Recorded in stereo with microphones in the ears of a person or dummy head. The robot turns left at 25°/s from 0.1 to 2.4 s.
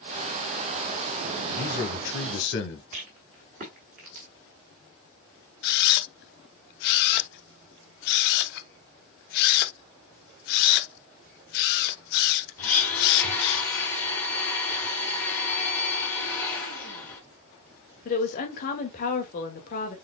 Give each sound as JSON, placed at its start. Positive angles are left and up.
{"t": 1.5, "sound": "a man speaking", "side_deg": 45, "distance_m": 1.0}
{"t": 2.9, "sound": "a rattle", "side_deg": -35, "distance_m": 1.5}
{"t": 5.6, "sound": "a camera shutter", "side_deg": 60, "distance_m": 0.6}
{"t": 12.6, "sound": "a blender", "side_deg": 10, "distance_m": 3.0}
{"t": 18.1, "sound": "a woman speaking", "side_deg": 45, "distance_m": 1.0}